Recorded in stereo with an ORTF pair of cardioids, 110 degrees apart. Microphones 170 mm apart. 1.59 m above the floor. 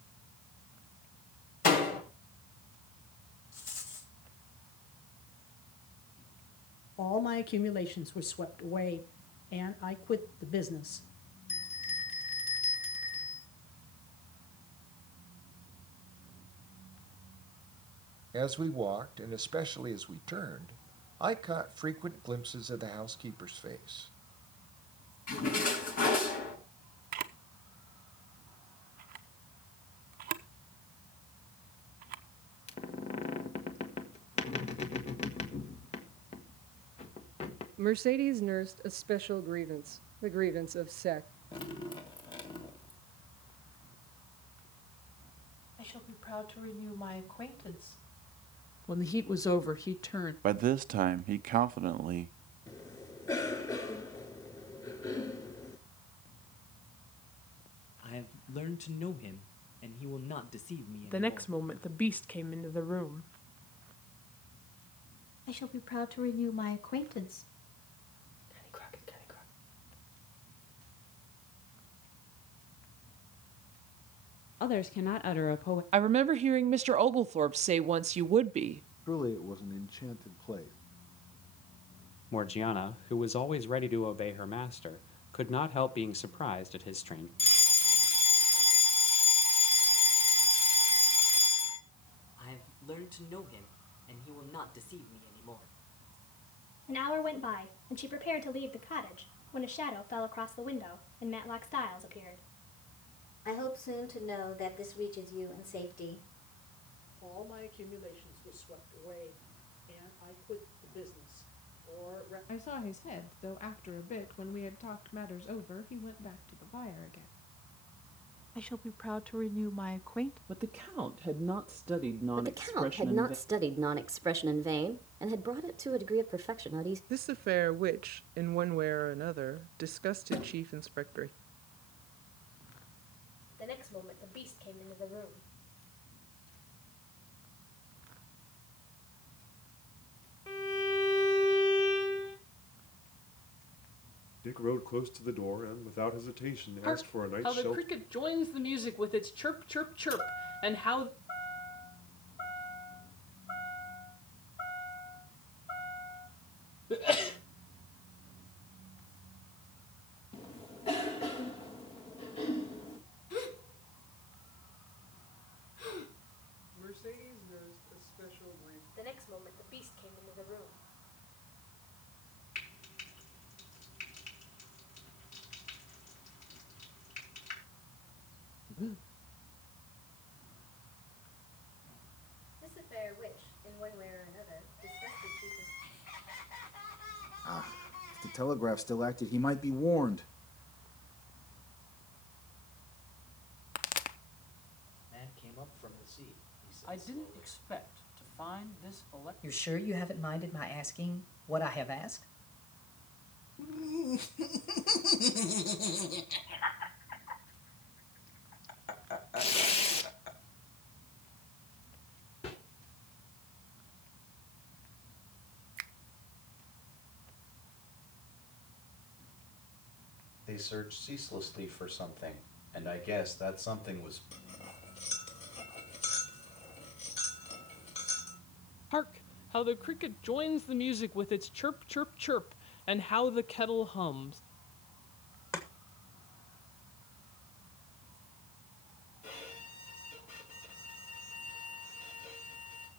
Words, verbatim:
All my accumulations were swept away, and I quit the business. As we walked, and especially as we turned, I caught frequent glimpses of the housekeeper's face. Mercedes nursed a special grievance, the grievance of sex. I shall be proud to renew my acquaintance. When the heat was over, he turned. By this time, he confidently I have learned to know him, and he will not deceive me anymore. The next moment, the beast came into the room. I shall be proud to renew my acquaintance. Danny Crockett, Danny Crockett. Others cannot utter a poem. I remember hearing Mister Oglethorpe say once you would be. Truly it was an enchanted place. Morgiana, who was always ready to obey her master, could not help being surprised at his strange. I have learned to know him, and he will not deceive me anymore. An hour went by, and she prepared to leave the cottage, when a shadow fell across the window, and Matlock Styles appeared. I hope soon to know that this reaches you in safety. All my accumulations were swept away, and I quit the business. Or I saw his head, though after a bit, when we had talked matters over, he went back to the fire again. I shall be proud to renew my acquaintance. But the Count had not studied non-expression. But the Count had not studied non-expression in vain, and had brought it to a degree of perfection at ease. This affair, which, in one way or another, disgusted Chief Inspector. The next moment, the beast came into the room. Dick rode close to the door and, without hesitation, Hark, asked for a night's shelter. How the cricket joins the music with its chirp, chirp, chirp, and how... Mercedes nursed a special grief. The next moment, the beast came into the room. This affair which, in one way or another, disgusted Chief. Ah, if the telegraph still acted, he might be warned. Man came up from the sea. He said I didn't slowly. expect to find this elect. You sure you haven't minded my asking what I have asked? They searched ceaselessly for something, and I guess that something was... Hark! How the cricket joins the music with its chirp, chirp, chirp, and how the kettle hums.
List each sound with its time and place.
1.6 s a door slam: 65° left, 6 m
3.5 s a rattle: 50° left, 3 m
7.0 s a woman speaking: 70° left, 2 m
11.5 s a bell: 35° left, 3 m
18.3 s a man speaking: 25° right, 1.2 m
25.3 s a splash: 60° left, 6.5 m
27.1 s a camera shutter: 65° right, 0.9 m
32.7 s a squeak: 40° left, 1.6 m
37.8 s a woman speaking: 65° right, 0.7 m
41.5 s dripping: 25° left, 2 m
45.8 s a woman speaking: 30° left, 5.5 m
48.9 s a woman speaking: 20° left, 1.1 m
50.4 s a man speaking: 55° right, 0.7 m
52.7 s a cough: 25° left, 5 m
58.0 s a man speaking: 45° left, 1.5 m
61.0 s a woman speaking: 10° left, 1.0 m
65.5 s a woman speaking: 60° left, 2.5 m
68.5 s whispering: 55° left, 6 m
74.6 s a woman speaking: 55° left, 0.7 m
75.9 s a woman speaking: 45° right, 0.7 m
79.1 s a man speaking: 25° left, 1.1 m
82.3 s a man speaking: 40° left, 1.1 m
87.4 s a fire alarm: 35° left, 2.5 m
92.4 s a man speaking: 30° left, 5.5 m
96.9 s a woman speaking: 50° left, 3.5 m
103.5 s a woman speaking: 60° left, 5 m
107.2 s a woman speaking: 55° left, 6 m
112.5 s a woman speaking: 45° left, 1.5 m
118.5 s a woman speaking: 5° left, 0.9 m
120.5 s a woman speaking: 10° right, 0.9 m
122.4 s a woman speaking: 20° right, 1.2 m
127.1 s a woman speaking: 65° right, 0.6 m
130.3 s a thud: 70° left, 6.5 m
133.5 s a woman speaking: 70° left, 7 m
140.5 s a violin: 25° left, 3 m
144.4 s a man speaking: 60° left, 1.9 m
146.8 s a woman speaking: 30° left, 2.5 m
150.1 s a chime: 65° left, 6.5 m
156.9 s a sneeze: 30° left, 3 m
160.3 s a cough: 35° left, 1.7 m
163.3 s a gasp: 65° left, 3 m
166.7 s a woman speaking: 60° left, 5.5 m
168.9 s a woman speaking: 70° left, 7 m
172.6 s frying: 45° left, 5.5 m
178.7 s breathing: 35° left, 1.5 m
182.6 s a woman speaking: 60° left, 5 m
184.8 s crying: 60° left, 4.5 m
187.4 s a man speaking: 20° left, 1.3 m
193.8 s a pop: 55° left, 0.7 m
195.1 s a man speaking: 45° left, 6 m
196.8 s a man speaking: 20° left, 3 m
199.4 s a man speaking: 15° left, 2.5 m
203.6 s laughter: 65° left, 2.5 m
209.4 s tearing paper: 35° left, 1.5 m
212.4 s a whoosh: 40° left, 4 m
215.8 s a finger snap: 60° right, 0.5 m
220.5 s a man speaking: 65° left, 7 m
224.3 s cutlery clinking: 45° left, 3 m
228.9 s a woman speaking: 40° left, 0.6 m
235.5 s chopping: 15° left, 2.5 m
239.2 s a violin: 50° left, 4 m